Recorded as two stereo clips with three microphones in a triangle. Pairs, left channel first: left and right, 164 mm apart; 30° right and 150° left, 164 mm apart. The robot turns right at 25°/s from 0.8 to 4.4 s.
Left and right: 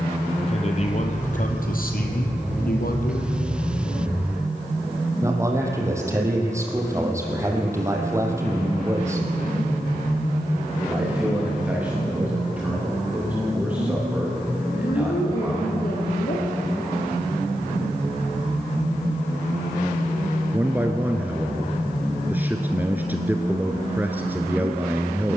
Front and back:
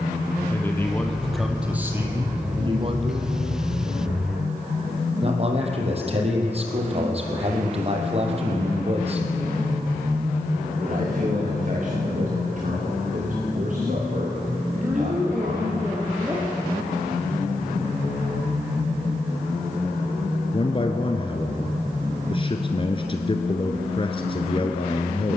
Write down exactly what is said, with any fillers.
Can anyone come to see me, you wonder? Not long after this, Teddy and his schoolfellows were having a delightful afternoon in the woods. I feel an infection that was determined that you were suffering. One by one, however, the ships managed to dip below the crests of the outlying hills.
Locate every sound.
0.5 s a man speaking: 45° left, 3 m; by 3.4 s 110° left, 3 m
5.2 s a man speaking: 160° right, 4 m
10.8 s a man speaking: 170° right, 9.5 m
14.8 s a woman speaking: 80° left, 4.5 m
20.5 s a man speaking: 20° right, 1.3 m